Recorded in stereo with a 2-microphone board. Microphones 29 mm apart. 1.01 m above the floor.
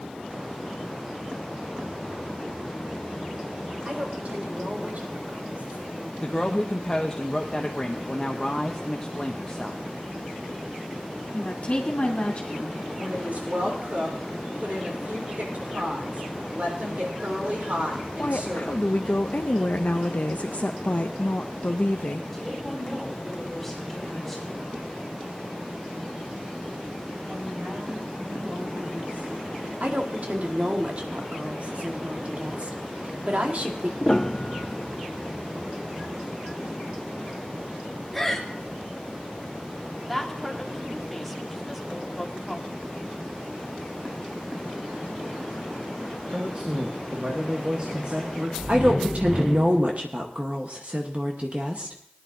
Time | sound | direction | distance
3.9 | a woman speaking | 50° right (ahead or behind) | 3.5 m
6.2 | a woman speaking | 15° left (ahead or behind) | 0.8 m
11.3 | a woman speaking | 50° left (ahead or behind) | 2.5 m
13.0 | a woman speaking | 60° right (ahead or behind) | 4 m
18.2 | a woman speaking | 65° left (ahead or behind) | 0.5 m
22.3 | a woman speaking | centre (ahead or behind) | 8 m
27.3 | a woman speaking | 75° right (ahead or behind) | 4.5 m
29.8 | a woman speaking | 55° right (ahead or behind) | 1.7 m
34.0 | a piano | 20° left (ahead or behind) | 0.5 m
38.1 | breathing | 10° left (ahead or behind) | 1.2 m
40.1 | a woman speaking | centre (ahead or behind) | 1.7 m
46.3 | a man speaking | 45° right (ahead or behind) | 1.9 m
48.7 | a woman speaking | 50° right (ahead or behind) | 1.1 m